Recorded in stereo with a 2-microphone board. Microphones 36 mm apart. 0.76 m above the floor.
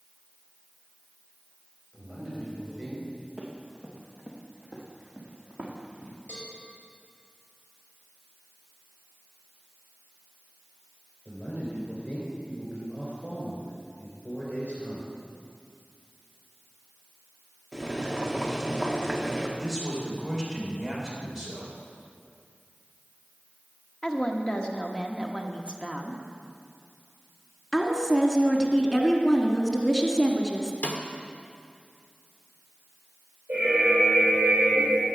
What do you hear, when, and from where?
1.9 s a man speaking: 10° left (ahead or behind), 5 m
3.4 s running footsteps: centre (ahead or behind), 3.5 m; by 6.1 s 30° right (ahead or behind), 4 m
6.3 s a cowbell: 75° left (ahead or behind), 5 m
11.2 s a man speaking: 40° left (ahead or behind), 3.5 m
17.7 s boiling: 15° left (ahead or behind), 1.6 m
19.6 s a man speaking: 5° left (ahead or behind), 3.5 m
24.0 s a woman speaking: 25° left (ahead or behind), 1.1 m
27.7 s a woman speaking: 20° left (ahead or behind), 1.8 m
30.8 s a snare drum: 60° left (ahead or behind), 1.1 m
33.5 s an alarm: 55° right (ahead or behind), 4.5 m